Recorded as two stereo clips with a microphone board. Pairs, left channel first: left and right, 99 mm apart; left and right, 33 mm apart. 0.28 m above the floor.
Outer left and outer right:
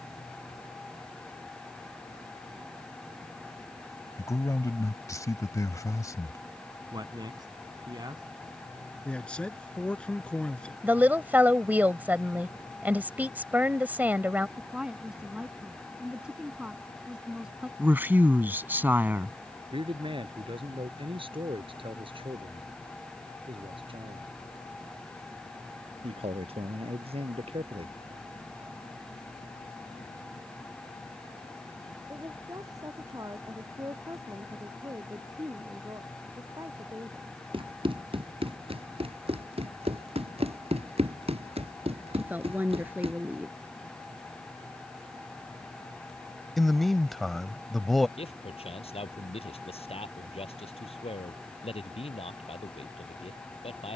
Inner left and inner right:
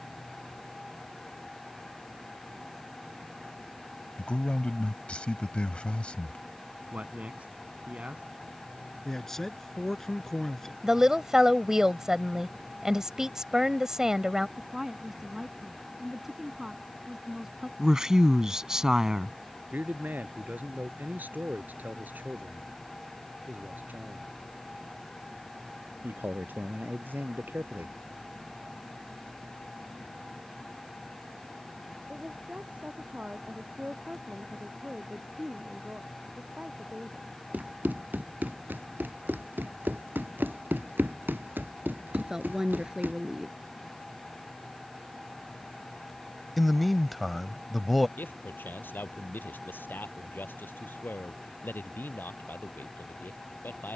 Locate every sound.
4.2 s a man speaking: 35° left (ahead or behind)
6.9 s a man speaking: 45° right (ahead or behind)
9.1 s a man speaking: 10° left (ahead or behind)
10.8 s a woman speaking: 15° right (ahead or behind)
14.6 s a woman speaking: 10° right (ahead or behind)
17.8 s a woman speaking: 20° right (ahead or behind)
19.7 s a man speaking: 60° right (ahead or behind)
26.0 s a man speaking: 80° right
32.1 s a woman speaking: 35° right (ahead or behind)
37.5 s running footsteps: 60° right (ahead or behind); by 43.1 s 70° right (ahead or behind)
42.1 s a woman speaking: 15° right (ahead or behind)
46.6 s a man speaking: centre (ahead or behind)
48.2 s a man speaking: 80° left